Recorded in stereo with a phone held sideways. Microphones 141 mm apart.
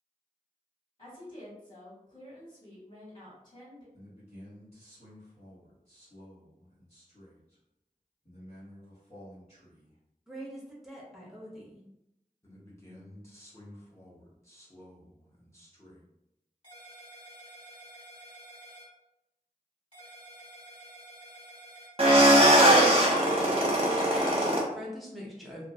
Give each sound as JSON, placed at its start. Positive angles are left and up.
{"t": 1.0, "sound": "a woman speaking", "side_deg": 55, "distance_m": 1.8}
{"t": 3.9, "sound": "a man speaking", "side_deg": 40, "distance_m": 2.0}
{"t": 10.3, "sound": "a woman speaking", "side_deg": 0, "distance_m": 0.7}
{"t": 12.4, "sound": "a man speaking", "side_deg": 20, "distance_m": 0.8}
{"t": 16.6, "sound": "a ringtone", "side_deg": 50, "distance_m": 1.7}
{"t": 22.0, "sound": "a drill", "side_deg": -40, "distance_m": 0.6}
{"t": 24.7, "sound": "a woman speaking", "side_deg": 0, "distance_m": 0.6}